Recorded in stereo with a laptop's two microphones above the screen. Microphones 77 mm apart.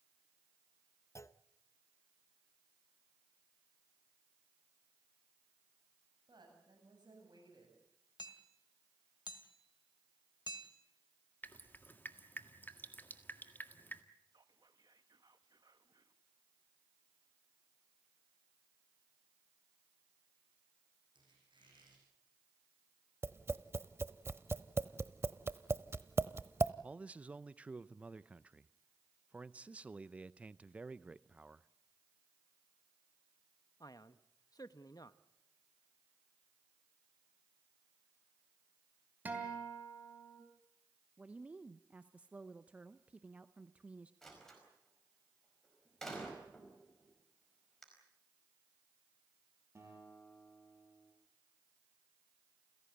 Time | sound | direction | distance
1.1 | a clunk | 40° left (ahead or behind) | 0.7 m
6.3 | a woman speaking | 65° right (ahead or behind) | 7.5 m
8.2 | hammering | 70° left (ahead or behind) | 1.6 m
11.4 | dripping | 25° left (ahead or behind) | 1.8 m
14.3 | whispering | 60° right (ahead or behind) | 0.9 m
21.1 | a squeak | 85° right | 10 m
23.2 | tapping | 35° right (ahead or behind) | 0.8 m
26.8 | a man speaking | 15° right (ahead or behind) | 0.5 m
33.8 | a man speaking | 55° left (ahead or behind) | 0.9 m
39.2 | a guitar | 25° right (ahead or behind) | 3 m
41.2 | a woman speaking | 15° right (ahead or behind) | 0.9 m
44.2 | a door slam | 5° left (ahead or behind) | 5 m
49.8 | a guitar | 35° right (ahead or behind) | 5.5 m